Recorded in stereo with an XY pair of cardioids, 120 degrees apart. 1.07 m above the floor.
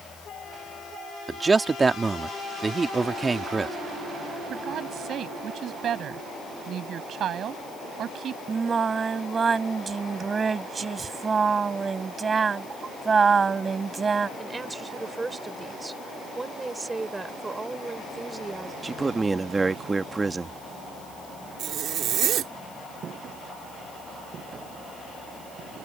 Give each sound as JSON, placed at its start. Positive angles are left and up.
{"t": 1.3, "sound": "a man speaking", "azimuth_deg": -25}
{"t": 4.5, "sound": "a woman speaking", "azimuth_deg": -55}
{"t": 8.5, "sound": "singing", "azimuth_deg": -30}
{"t": 14.4, "sound": "a woman speaking", "azimuth_deg": -20}
{"t": 18.8, "sound": "a man speaking", "azimuth_deg": -25}
{"t": 21.6, "sound": "a zipper", "azimuth_deg": -60}
{"t": 23.0, "sound": "footsteps", "azimuth_deg": -50}